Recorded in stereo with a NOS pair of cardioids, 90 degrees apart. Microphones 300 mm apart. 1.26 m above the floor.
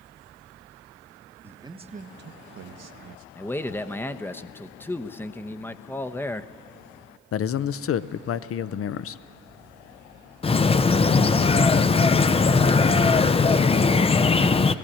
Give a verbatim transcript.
The incident took place. I waited at my address until two, thinking he might call there. That is understood, replied he of the mirrors.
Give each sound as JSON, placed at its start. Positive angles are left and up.
{"t": 1.4, "sound": "a man speaking", "azimuth_deg": -5, "distance_m": 1.1}
{"t": 3.4, "sound": "a man speaking", "azimuth_deg": 5, "distance_m": 0.8}
{"t": 7.3, "sound": "a man speaking", "azimuth_deg": 50, "distance_m": 0.6}
{"t": 10.4, "sound": "a bird", "azimuth_deg": 20, "distance_m": 0.5}